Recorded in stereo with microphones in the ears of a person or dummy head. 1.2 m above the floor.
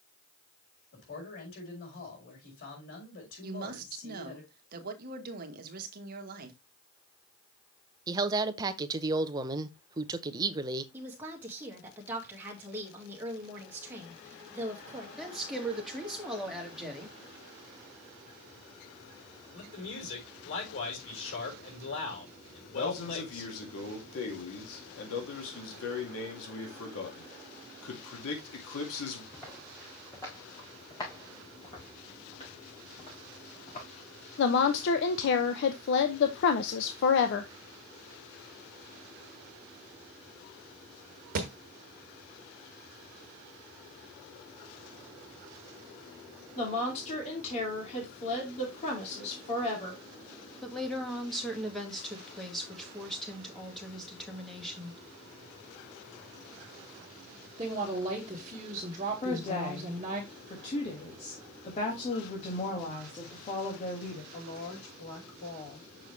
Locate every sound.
0.9 s a man speaking: 65° left (ahead or behind), 4 m
3.4 s a woman speaking: 55° right (ahead or behind), 1.3 m
8.1 s a woman speaking: 20° right (ahead or behind), 0.7 m
10.9 s a woman speaking: 10° right (ahead or behind), 1.6 m
15.2 s a man speaking: 5° right (ahead or behind), 1.9 m
19.5 s a man speaking: 70° left (ahead or behind), 4 m
22.8 s a man speaking: 75° left (ahead or behind), 2.0 m
29.3 s footsteps: 5° left (ahead or behind), 3.5 m; by 33.9 s 45° left (ahead or behind), 4 m
34.4 s a woman speaking: 60° left (ahead or behind), 0.7 m
41.4 s a thud: 50° right (ahead or behind), 1.4 m
46.5 s a woman speaking: 35° left (ahead or behind), 2.5 m
50.6 s a woman speaking: centre (ahead or behind), 1.9 m
57.6 s a woman speaking: 20° right (ahead or behind), 1.8 m
59.2 s a woman speaking: 35° left (ahead or behind), 1.7 m
64.3 s a woman speaking: 70° left (ahead or behind), 5 m